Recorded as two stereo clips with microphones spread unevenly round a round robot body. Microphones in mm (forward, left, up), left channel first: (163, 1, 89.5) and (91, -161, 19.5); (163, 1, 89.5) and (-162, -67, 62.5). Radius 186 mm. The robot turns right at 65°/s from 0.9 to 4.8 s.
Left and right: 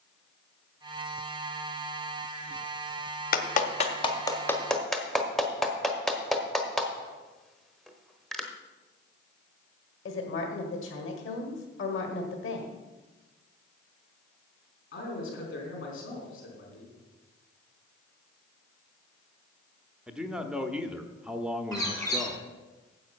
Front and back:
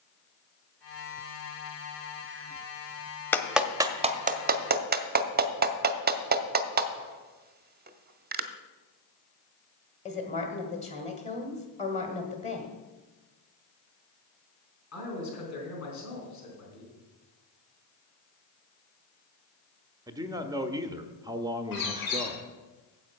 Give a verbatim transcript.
Is it Martin of the China Kilns or Martin of the Bay? I always cut their hair myself, said Wendy. I do not know either how long we must go.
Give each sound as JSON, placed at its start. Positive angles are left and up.
{"t": 3.3, "sound": "a clap", "azimuth_deg": 100, "distance_m": 0.8}
{"t": 10.1, "sound": "a woman speaking", "azimuth_deg": 80, "distance_m": 1.6}
{"t": 14.9, "sound": "a man speaking", "azimuth_deg": 55, "distance_m": 4.0}
{"t": 20.1, "sound": "a man speaking", "azimuth_deg": -115, "distance_m": 0.8}
{"t": 21.7, "sound": "a bird", "azimuth_deg": -10, "distance_m": 3.5}